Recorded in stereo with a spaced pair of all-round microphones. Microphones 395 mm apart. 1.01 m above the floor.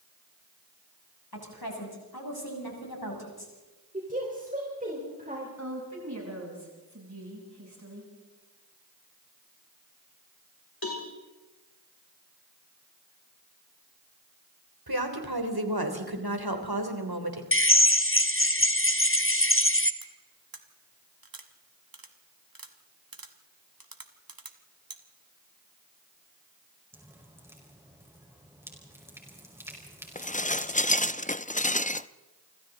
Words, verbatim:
At present, I will say nothing about it. You dear sweet thing, cried. Oh, bring me a rose, said Beauty hastily. Preoccupied as he was, he could not help pausing a moment.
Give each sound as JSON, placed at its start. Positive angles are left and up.
{"t": 1.3, "sound": "a woman speaking", "side_deg": 60, "distance_m": 6.5}
{"t": 3.9, "sound": "a woman speaking", "side_deg": -20, "distance_m": 4.5}
{"t": 5.6, "sound": "a woman speaking", "side_deg": -45, "distance_m": 9.0}
{"t": 10.8, "sound": "a cowbell", "side_deg": 65, "distance_m": 4.5}
{"t": 14.9, "sound": "a woman speaking", "side_deg": -65, "distance_m": 3.5}
{"t": 17.5, "sound": "a drill", "side_deg": 30, "distance_m": 1.0}
{"t": 20.0, "sound": "cutlery clinking", "side_deg": -60, "distance_m": 1.6}
{"t": 26.9, "sound": "dripping", "side_deg": -5, "distance_m": 5.0}
{"t": 30.1, "sound": "dishes clattering", "side_deg": 20, "distance_m": 0.5}